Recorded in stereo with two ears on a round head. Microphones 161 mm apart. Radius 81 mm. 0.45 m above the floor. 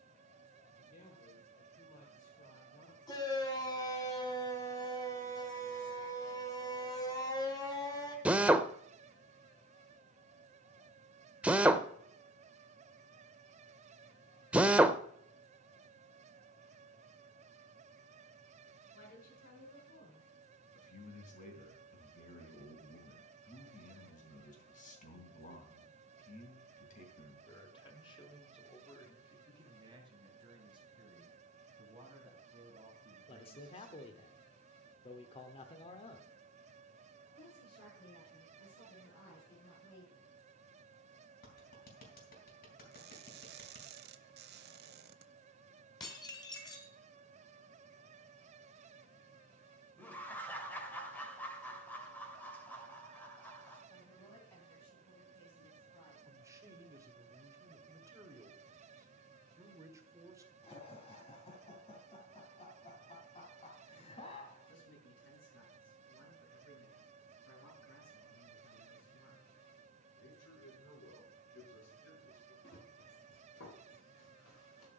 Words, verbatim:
Why didn't you tell me before? A few minutes later, a very old woman, who the animals noticed was stone blind, came to take them. There are ten shillings over, and if we can imagine that during this period, the water that flowed off these Let's live happily then, though we call nothing our own. Glancing sharply at her, I saw that her eyes did not waver. By heroic effort, she pulled her face against the bridle. A machine is an arrangement of material things, through which force... Just make me ten skies, one for every man, for I want the grass alone with my nose tomorrow. Nature in her wealth gives us endless work.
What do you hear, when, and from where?
0.8 s a man speaking: 40° left (ahead or behind), 1.7 m
3.1 s a shout: 20° left (ahead or behind), 3.5 m
8.2 s a drill: 5° right (ahead or behind), 0.6 m
18.9 s a woman speaking: 50° left (ahead or behind), 4 m
20.8 s a man speaking: 45° left (ahead or behind), 3.5 m
27.5 s a man speaking: 25° left (ahead or behind), 2 m
29.5 s a man speaking: 25° right (ahead or behind), 3 m
33.3 s a man speaking: 30° left (ahead or behind), 1.0 m
37.4 s a woman speaking: 55° left (ahead or behind), 7 m
41.4 s a clap: 50° left (ahead or behind), 3.5 m
42.9 s crushing: 60° right (ahead or behind), 0.8 m
46.0 s dishes clattering: 20° left (ahead or behind), 2 m
50.0 s laughter: 10° left (ahead or behind), 1.9 m
53.9 s a woman speaking: 15° left (ahead or behind), 3 m
56.2 s a man speaking: 15° right (ahead or behind), 1.7 m
60.6 s laughter: 30° left (ahead or behind), 3 m
64.7 s a man speaking: 65° left (ahead or behind), 6 m
70.2 s a man speaking: 75° left (ahead or behind), 8.5 m
72.6 s running footsteps: 65° left (ahead or behind), 7 m; by 74.9 s 85° left, 6.5 m